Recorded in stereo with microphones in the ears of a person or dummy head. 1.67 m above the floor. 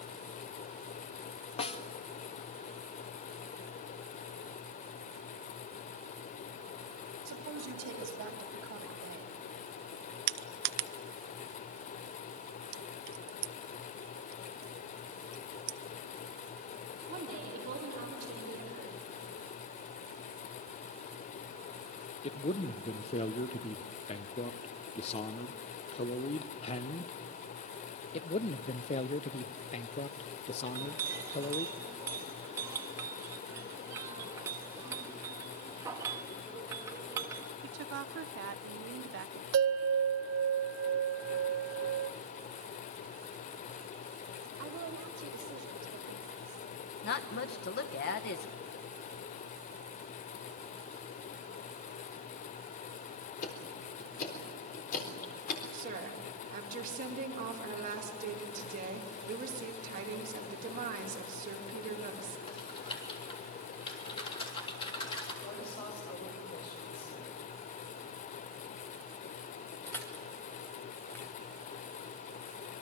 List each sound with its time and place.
1.6 s a snare drum: 30° left (ahead or behind), 1.0 m
7.2 s a woman speaking: 80° right, 3 m
10.3 s crushing: 55° right (ahead or behind), 0.5 m
17.1 s a woman speaking: 45° right (ahead or behind), 4.5 m
22.2 s a man speaking: 35° left (ahead or behind), 0.9 m
28.1 s a man speaking: 40° left (ahead or behind), 0.6 m
30.7 s a clink: 15° right (ahead or behind), 1.5 m
37.6 s a woman speaking: 50° right (ahead or behind), 0.7 m
39.5 s a bell: 80° right, 1.7 m
44.6 s a woman speaking: 65° right (ahead or behind), 1.8 m
47.0 s a woman speaking: 50° left (ahead or behind), 1.2 m
53.4 s ticking: 50° left (ahead or behind), 4 m
55.7 s a woman speaking: 45° right (ahead or behind), 3 m
62.5 s typing on a keyboard: 25° left (ahead or behind), 3.5 m
65.4 s a woman speaking: 55° left (ahead or behind), 7.5 m
69.9 s crushing: 10° left (ahead or behind), 3 m